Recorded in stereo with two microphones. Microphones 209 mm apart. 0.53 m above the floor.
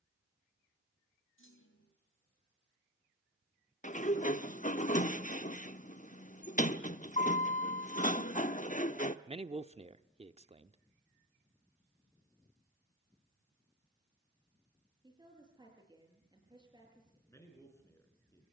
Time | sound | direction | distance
1.4 | a clunk | 75° left (ahead or behind) | 3 m
3.8 | a sliding door | 40° left (ahead or behind) | 0.7 m
9.3 | a man speaking | 30° right (ahead or behind) | 0.8 m
15.0 | a woman speaking | 20° right (ahead or behind) | 9 m
17.3 | a man speaking | 15° left (ahead or behind) | 6.5 m